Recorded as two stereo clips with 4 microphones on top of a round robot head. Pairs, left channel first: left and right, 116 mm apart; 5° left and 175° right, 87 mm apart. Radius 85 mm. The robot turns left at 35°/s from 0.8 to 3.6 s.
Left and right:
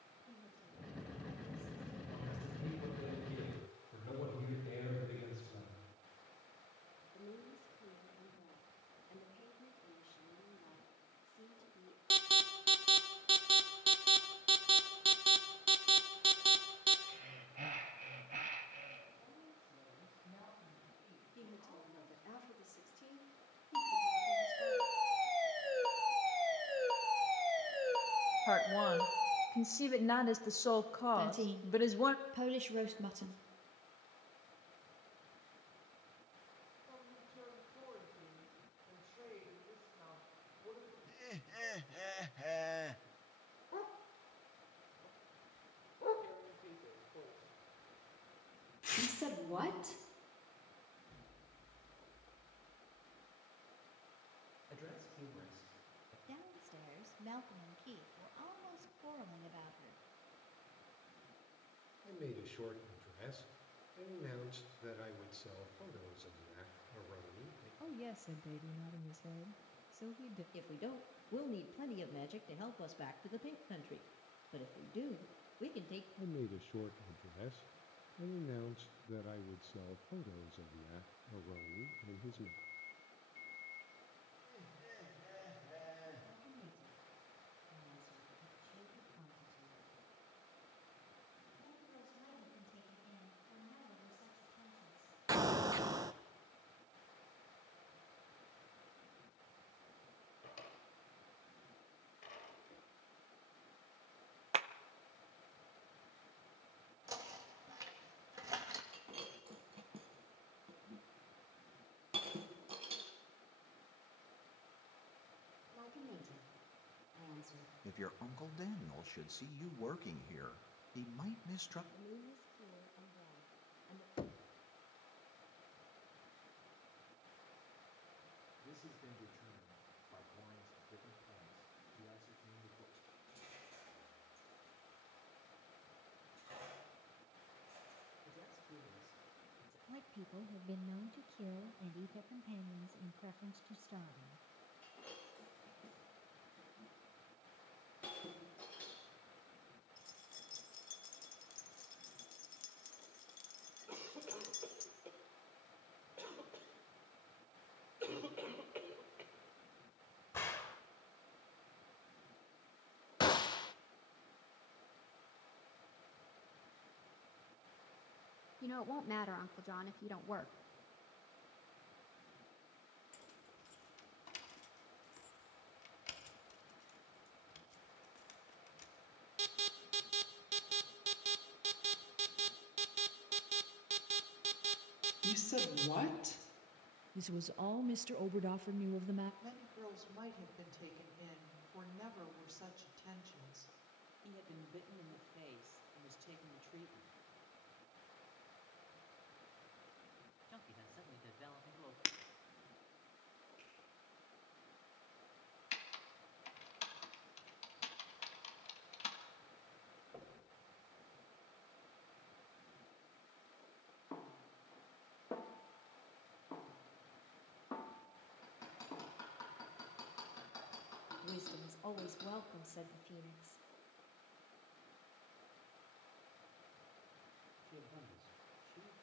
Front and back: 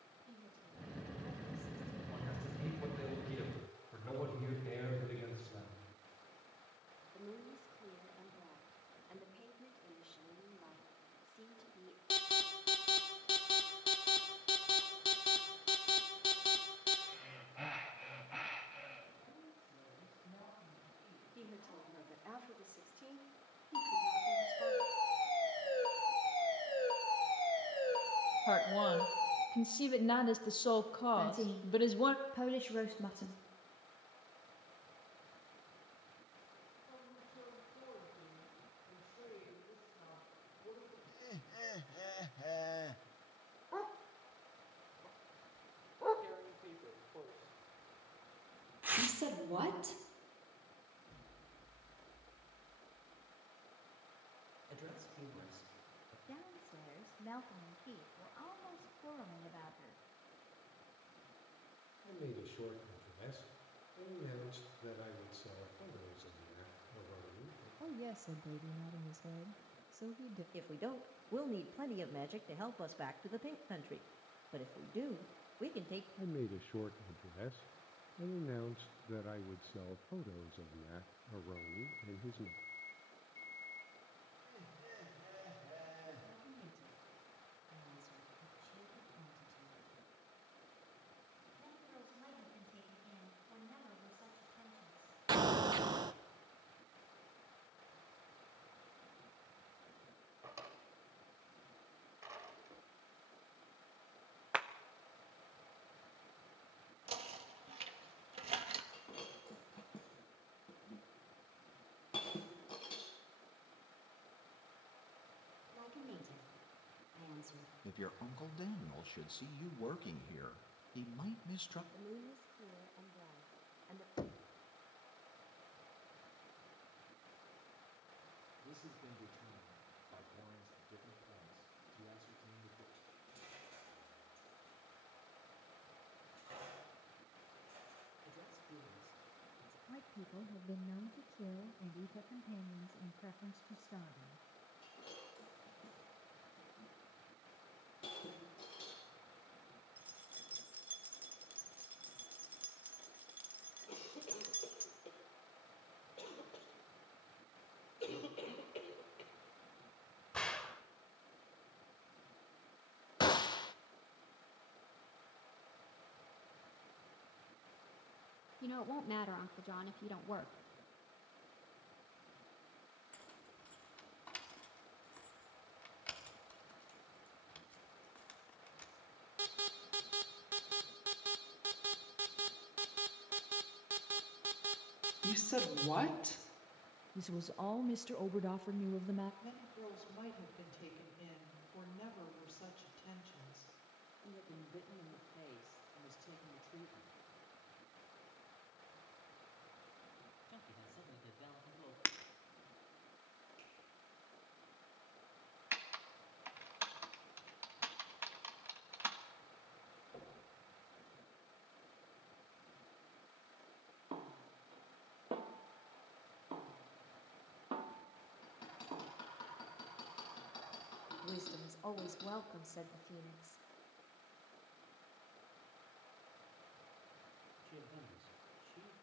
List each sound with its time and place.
0.3 s a woman speaking: 165° left, 7.5 m; by 3.1 s 85° left, 7.5 m
2.1 s a man speaking: 125° left, 6 m; by 5.8 s 75° left, 6 m
7.1 s a woman speaking: 100° left, 3 m
12.1 s an alarm: 45° right, 1.5 m
17.1 s breathing: 90° right, 1.7 m
19.2 s a woman speaking: 25° left, 6.5 m
21.4 s a woman speaking: 110° left, 3.5 m
23.7 s a fire alarm: straight ahead, 3.5 m
28.5 s a woman speaking: 25° left, 1.7 m
31.1 s a woman speaking: 70° right, 1.4 m
36.9 s a woman speaking: 5° left, 5.5 m
41.1 s laughter: 5° right, 0.6 m
43.7 s a dog barking: 85° left, 1.2 m
46.2 s tearing paper: 115° left, 2 m
49.0 s a woman speaking: 175° right, 3 m
51.1 s an explosion: 5° left, 6 m
54.7 s a woman speaking: 170° left, 4 m
56.3 s a woman speaking: 70° right, 1.7 m
62.0 s a man speaking: 5° left, 4 m
67.8 s a woman speaking: straight behind, 0.9 m
70.5 s a woman speaking: 120° left, 1.1 m
76.2 s a man speaking: 75° left, 0.5 m
81.5 s a microwave: 55° left, 3 m
84.3 s laughter: 170° left, 3 m
86.2 s a woman speaking: 165° right, 6 m
91.6 s a woman speaking: 115° left, 7 m
95.3 s an explosion: 145° right, 0.6 m
100.4 s a drawer: 125° left, 2 m
104.5 s a clap: 100° right, 0.6 m
107.1 s knocking: 155° right, 1.1 m
108.9 s breaking glass: 55° right, 2 m
115.7 s a woman speaking: 160° right, 3 m
117.8 s a man speaking: 30° left, 1.3 m
121.9 s a woman speaking: 120° left, 1.8 m
124.2 s knocking: 45° left, 0.6 m
128.6 s a man speaking: 165° left, 2 m
132.9 s cutlery clinking: 140° right, 4.5 m
138.2 s a woman speaking: 155° right, 3.5 m
139.9 s a woman speaking: 55° right, 0.9 m
144.8 s breaking glass: 15° left, 10 m
150.0 s keys jangling: 110° left, 1.2 m
153.9 s a cough: 15° right, 3 m
160.3 s a gunshot: 60° left, 0.8 m
163.2 s a gunshot: 40° left, 0.6 m
168.6 s a woman speaking: 30° left, 1.2 m
173.1 s keys jangling: 75° left, 2 m
179.4 s an alarm: 110° right, 0.9 m
185.2 s a woman speaking: 80° left, 3 m
187.2 s a woman speaking: 90° right, 0.6 m
189.4 s a woman speaking: 35° right, 3.5 m
194.2 s a woman speaking: 55° right, 2.5 m
200.5 s a man speaking: 10° left, 2.5 m
202.1 s breaking glass: 65° left, 0.9 m
203.6 s a finger snap: 170° right, 10 m
205.7 s typing on a keyboard: 120° left, 1.6 m
210.1 s knocking: 25° right, 3.5 m
214.1 s a snare drum: 160° left, 0.6 m
218.4 s hammering: 30° left, 9.5 m
221.2 s a woman speaking: 55° left, 1.9 m
227.7 s a man speaking: 155° right, 2.5 m